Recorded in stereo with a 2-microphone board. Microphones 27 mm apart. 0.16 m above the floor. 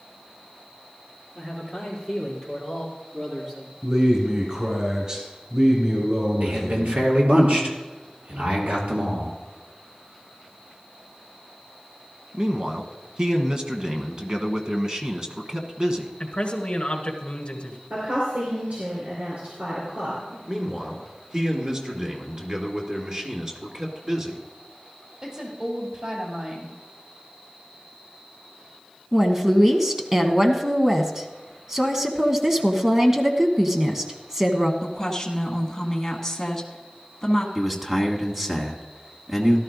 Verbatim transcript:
I have a kind feeling toward all brothers of... Leave me, Craggs. Leave me alone. They had been fairly bunched, and I had got them all. Meanwhile, he and Mister Damon, together with their machinist, were kept busy. And presently an object loomed into... A costly tune announced five o'clock. Meanwhile, he and Mister Damon, together with their machinist, were kept busy. It's an old plan of mine. One flew east and one flew west. So I suppose this will fly into the cuckoo's nest, said Rob. The questioner on coming out said, the map... He was tired and sad, and knew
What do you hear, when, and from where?
1.4 s a man speaking: 15° right (ahead or behind), 3.5 m; by 3.7 s 10° right (ahead or behind), 5 m
3.8 s a man speaking: 30° right (ahead or behind), 5 m
6.4 s a man speaking: 70° right (ahead or behind), 3.5 m
12.3 s a man speaking: 30° right (ahead or behind), 1.2 m
16.2 s a man speaking: 45° left (ahead or behind), 1.6 m
17.9 s a woman speaking: 60° right (ahead or behind), 3.5 m
20.4 s a man speaking: 30° right (ahead or behind), 2.5 m
25.2 s a woman speaking: 35° right (ahead or behind), 4.5 m
29.1 s a woman speaking: 15° right (ahead or behind), 1.1 m
34.8 s a woman speaking: 15° left (ahead or behind), 1.3 m
37.5 s a man speaking: 10° right (ahead or behind), 1.5 m